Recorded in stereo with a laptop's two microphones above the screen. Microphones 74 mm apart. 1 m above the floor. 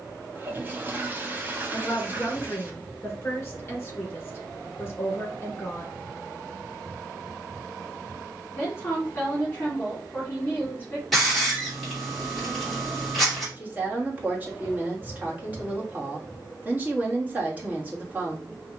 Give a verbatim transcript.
And love's young dream, the first and sweetest, was over and gone. Then Tom fell in a tremble, for he knew his victim. She sat on the porch a few minutes talking to little Paul. Then she went inside to answer the phone.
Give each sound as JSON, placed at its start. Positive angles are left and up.
{"t": 0.3, "sound": "a toilet flushing", "side_deg": -25, "distance_m": 1.1}
{"t": 1.7, "sound": "a woman speaking", "side_deg": 25, "distance_m": 3.0}
{"t": 8.5, "sound": "a woman speaking", "side_deg": 25, "distance_m": 3.0}
{"t": 11.1, "sound": "a hiss", "side_deg": 0, "distance_m": 2.5}
{"t": 13.6, "sound": "a woman speaking", "side_deg": -25, "distance_m": 2.0}